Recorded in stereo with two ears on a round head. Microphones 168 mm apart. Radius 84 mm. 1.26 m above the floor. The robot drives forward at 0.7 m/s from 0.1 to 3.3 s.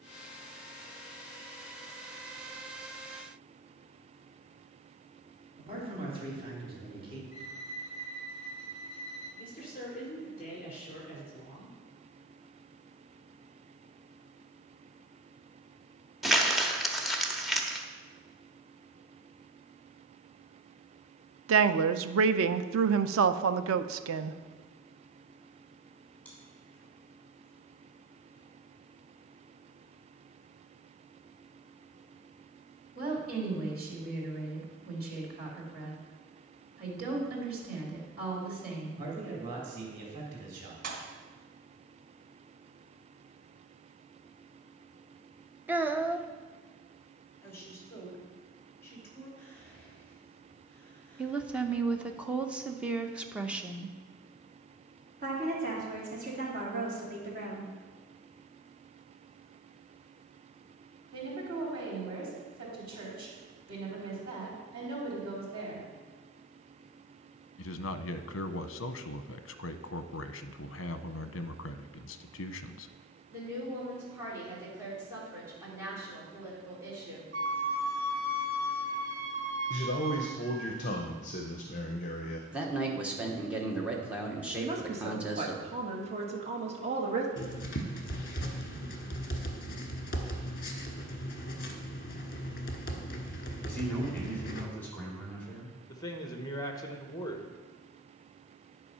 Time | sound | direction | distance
5.6 | a man speaking | 30° right (ahead or behind) | 3 m
7.3 | a violin | 35° left (ahead or behind) | 3 m
9.4 | a man speaking | 40° left (ahead or behind) | 4 m
16.2 | crumpling | centre (ahead or behind) | 0.8 m
21.5 | a woman speaking | 75° right (ahead or behind) | 0.5 m
26.2 | chewing | 10° left (ahead or behind) | 3 m
33.0 | a woman speaking | 50° right (ahead or behind) | 2.5 m
39.0 | a man speaking | 40° right (ahead or behind) | 2.5 m
40.8 | a pop | 45° right (ahead or behind) | 2 m
45.7 | a child speaking | 10° right (ahead or behind) | 0.5 m
47.4 | a woman speaking | 15° left (ahead or behind) | 2.5 m
49.4 | whispering | 10° left (ahead or behind) | 3.5 m
51.2 | a woman speaking | 5° right (ahead or behind) | 0.7 m
55.2 | a woman speaking | 50° right (ahead or behind) | 3 m
61.1 | a woman speaking | 85° right | 4 m
67.6 | a man speaking | 70° left (ahead or behind) | 0.6 m
73.3 | a woman speaking | 15° right (ahead or behind) | 4 m
77.3 | a flute | 65° right (ahead or behind) | 1.3 m
79.7 | a man speaking | 40° left (ahead or behind) | 0.7 m
82.5 | a man speaking | 5° right (ahead or behind) | 1.3 m
84.6 | a woman speaking | 35° right (ahead or behind) | 1.5 m
87.4 | writing | 45° left (ahead or behind) | 1.1 m
93.6 | a man speaking | 10° left (ahead or behind) | 2.5 m
95.9 | a man speaking | 20° left (ahead or behind) | 1.1 m